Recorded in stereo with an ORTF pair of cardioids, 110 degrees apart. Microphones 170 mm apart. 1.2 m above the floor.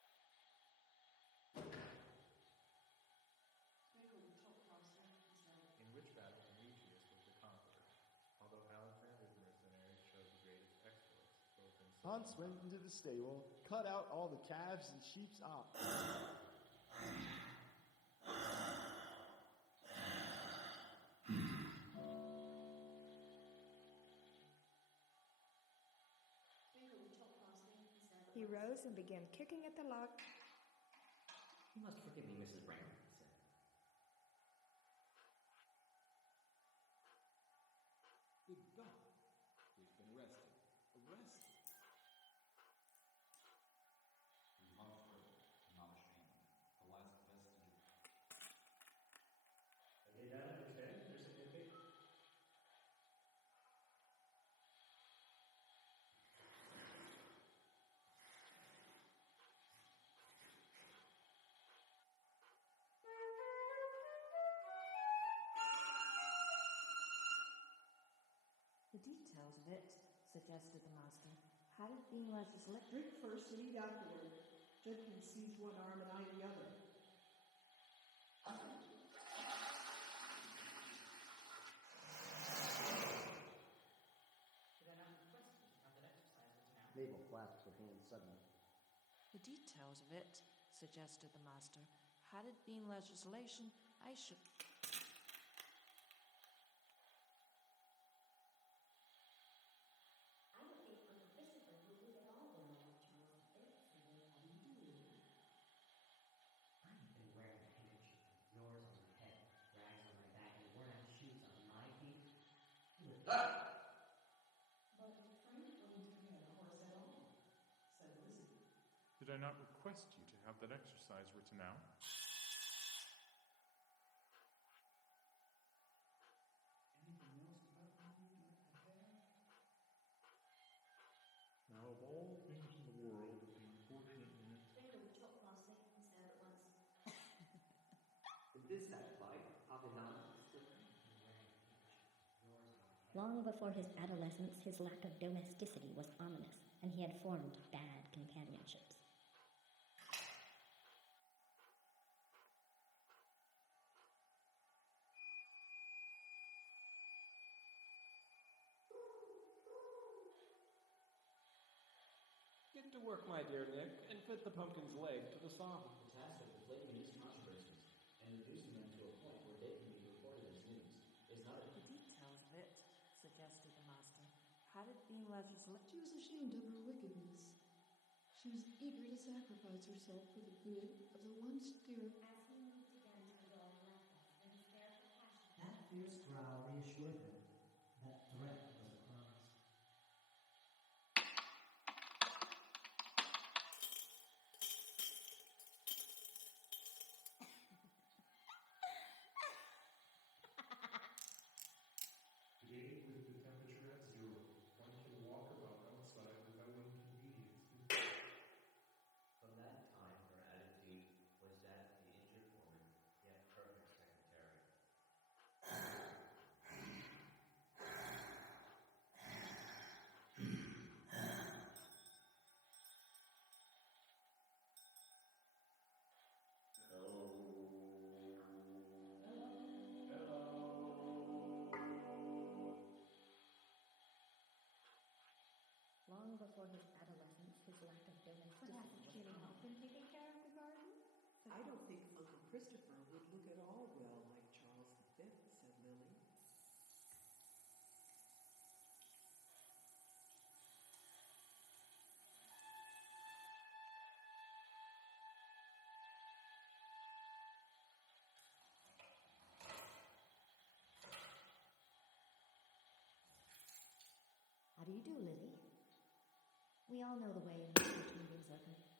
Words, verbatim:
In which battle Demetrius was the conqueror, although Alexander's mercenaries showed the greatest exploits, both in Hans went into the stable, cut out all the calves and sheep's ox. He rose and began kicking at the lock. You must forgive me, Missus Brown, he said. Good God, we've been arrested. Arrested. We march further to Mount Shane, the last vestige. Have you done it again, Mister Dippy? The details of it, suggested the master. Had it been legislative... Drink first and eat afterward. Judkins seized one arm and I the other. Mabel clasped her hands suddenly. The details of it, suggested the master. Had it been legislation, I should... Did I not request you to have that exercise written out? Anything else about Now, of all things in the world, the unfortunate minute... They would talk last night instead at once. In this satellite, Avenant is different. Long before his adolescence, his lack of domesticity was ominous, and he had formed bad companionships. Get to work, my dear Nick, and fit the pumpkin's leg to the saw. The task of deflating these controversies and reducing them to a point where they can be reported as news is not a... The details of it, suggested the master. Had it been legislative... She was ashamed of her wickedness. She was eager to sacrifice herself for the good of the one spirit. As he moved again to the door and left us, and stared for passion. That fierce growl reassured them. That threat was a promise. Today, with the temperature at zero, one can walk about outside without inconvenience. From that time, her attitude was that of the injured woman, yet perfect secretary. Long before his adolescence, his lack of domesticity was getting help in taking care of the garden? I don't think Uncle Christopher would look at all well like Charles the Fifth, said Lily. How do you do, Lily? We all know the way in which routine is open.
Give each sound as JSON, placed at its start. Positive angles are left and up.
{"t": 1.5, "sound": "a whoosh", "azimuth_deg": 55, "distance_m": 1.9}
{"t": 3.9, "sound": "a woman speaking", "azimuth_deg": -25, "distance_m": 3.0}
{"t": 5.8, "sound": "a man speaking", "azimuth_deg": -55, "distance_m": 1.7}
{"t": 12.0, "sound": "a man speaking", "azimuth_deg": 25, "distance_m": 0.6}
{"t": 15.7, "sound": "a gasp", "azimuth_deg": -40, "distance_m": 1.4}
{"t": 21.9, "sound": "a guitar", "azimuth_deg": 55, "distance_m": 3.5}
{"t": 26.7, "sound": "a woman speaking", "azimuth_deg": -65, "distance_m": 3.0}
{"t": 28.4, "sound": "a woman speaking", "azimuth_deg": 50, "distance_m": 0.6}
{"t": 30.2, "sound": "typing on a keyboard", "azimuth_deg": -60, "distance_m": 5.5}
{"t": 31.8, "sound": "a man speaking", "azimuth_deg": -35, "distance_m": 2.0}
{"t": 38.5, "sound": "a man speaking", "azimuth_deg": 40, "distance_m": 1.2}
{"t": 41.4, "sound": "a crack", "azimuth_deg": 65, "distance_m": 4.0}
{"t": 44.6, "sound": "a man speaking", "azimuth_deg": 50, "distance_m": 3.0}
{"t": 47.9, "sound": "crushing", "azimuth_deg": 15, "distance_m": 0.7}
{"t": 50.0, "sound": "a man speaking", "azimuth_deg": -70, "distance_m": 5.0}
{"t": 51.7, "sound": "a piano", "azimuth_deg": -40, "distance_m": 3.0}
{"t": 56.1, "sound": "tearing paper", "azimuth_deg": -55, "distance_m": 5.0}
{"t": 63.0, "sound": "a flute", "azimuth_deg": 60, "distance_m": 2.0}
{"t": 65.5, "sound": "a violin", "azimuth_deg": -65, "distance_m": 5.5}
{"t": 68.9, "sound": "a woman speaking", "azimuth_deg": 45, "distance_m": 0.8}
{"t": 72.9, "sound": "a woman speaking", "azimuth_deg": -35, "distance_m": 1.7}
{"t": 78.4, "sound": "a toilet flushing", "azimuth_deg": -25, "distance_m": 1.2}
{"t": 81.8, "sound": "a whoosh", "azimuth_deg": -70, "distance_m": 5.5}
{"t": 84.8, "sound": "a man speaking", "azimuth_deg": -55, "distance_m": 3.5}
{"t": 86.9, "sound": "a man speaking", "azimuth_deg": -20, "distance_m": 0.9}
{"t": 89.3, "sound": "a woman speaking", "azimuth_deg": 5, "distance_m": 0.6}
{"t": 94.5, "sound": "crushing", "azimuth_deg": -40, "distance_m": 1.0}
{"t": 100.5, "sound": "a woman speaking", "azimuth_deg": -50, "distance_m": 4.0}
{"t": 104.3, "sound": "a woman speaking", "azimuth_deg": -50, "distance_m": 3.0}
{"t": 106.8, "sound": "a man speaking", "azimuth_deg": -60, "distance_m": 5.5}
{"t": 113.3, "sound": "a shout", "azimuth_deg": -55, "distance_m": 3.0}
{"t": 114.9, "sound": "a woman speaking", "azimuth_deg": -65, "distance_m": 5.5}
{"t": 119.2, "sound": "a man speaking", "azimuth_deg": -65, "distance_m": 0.7}
{"t": 122.0, "sound": "a drill", "azimuth_deg": -35, "distance_m": 3.5}
{"t": 126.9, "sound": "a man speaking", "azimuth_deg": -55, "distance_m": 2.5}
{"t": 131.7, "sound": "a man speaking", "azimuth_deg": 10, "distance_m": 1.5}
{"t": 134.7, "sound": "a woman speaking", "azimuth_deg": -70, "distance_m": 5.0}
{"t": 137.1, "sound": "a giggle", "azimuth_deg": 40, "distance_m": 0.7}
{"t": 138.5, "sound": "a man speaking", "azimuth_deg": -50, "distance_m": 3.5}
{"t": 140.7, "sound": "a man speaking", "azimuth_deg": -60, "distance_m": 5.0}
{"t": 143.1, "sound": "a woman speaking", "azimuth_deg": -40, "distance_m": 0.6}
{"t": 150.0, "sound": "a splash", "azimuth_deg": -45, "distance_m": 2.5}
{"t": 155.1, "sound": "a flute", "azimuth_deg": 50, "distance_m": 3.0}
{"t": 158.9, "sound": "a bird", "azimuth_deg": -60, "distance_m": 5.0}
{"t": 162.7, "sound": "a man speaking", "azimuth_deg": -35, "distance_m": 1.0}
{"t": 166.0, "sound": "a man speaking", "azimuth_deg": -40, "distance_m": 3.0}
{"t": 171.8, "sound": "a woman speaking", "azimuth_deg": 15, "distance_m": 1.3}
{"t": 175.9, "sound": "a woman speaking", "azimuth_deg": -5, "distance_m": 1.7}
{"t": 182.2, "sound": "a woman speaking", "azimuth_deg": 50, "distance_m": 3.0}
{"t": 185.6, "sound": "a man speaking", "azimuth_deg": -45, "distance_m": 4.0}
{"t": 191.2, "sound": "typing on a keyboard", "azimuth_deg": 5, "distance_m": 0.6}
{"t": 193.7, "sound": "a clink", "azimuth_deg": 55, "distance_m": 1.0}
{"t": 197.4, "sound": "a giggle", "azimuth_deg": 40, "distance_m": 0.5}
{"t": 201.2, "sound": "cutlery clinking", "azimuth_deg": -55, "distance_m": 0.8}
{"t": 202.6, "sound": "a man speaking", "azimuth_deg": -60, "distance_m": 5.0}
{"t": 207.9, "sound": "a clap", "azimuth_deg": 65, "distance_m": 3.5}
{"t": 209.4, "sound": "a man speaking", "azimuth_deg": -55, "distance_m": 5.0}
{"t": 215.6, "sound": "a gasp", "azimuth_deg": -50, "distance_m": 2.5}
{"t": 221.8, "sound": "a bell", "azimuth_deg": -70, "distance_m": 2.5}
{"t": 226.8, "sound": "singing", "azimuth_deg": -65, "distance_m": 4.5}
{"t": 231.7, "sound": "dishes clattering", "azimuth_deg": 30, "distance_m": 2.5}
{"t": 236.1, "sound": "a woman speaking", "azimuth_deg": -25, "distance_m": 1.3}
{"t": 238.6, "sound": "a woman speaking", "azimuth_deg": 5, "distance_m": 1.7}
{"t": 241.5, "sound": "a woman speaking", "azimuth_deg": -55, "distance_m": 1.7}
{"t": 246.4, "sound": "a running tap", "azimuth_deg": -65, "distance_m": 1.6}
{"t": 252.5, "sound": "a trumpet", "azimuth_deg": -70, "distance_m": 4.0}
{"t": 258.4, "sound": "keys jangling", "azimuth_deg": -65, "distance_m": 4.5}
{"t": 264.8, "sound": "a woman speaking", "azimuth_deg": 45, "distance_m": 0.9}
{"t": 267.8, "sound": "hammering", "azimuth_deg": 30, "distance_m": 0.8}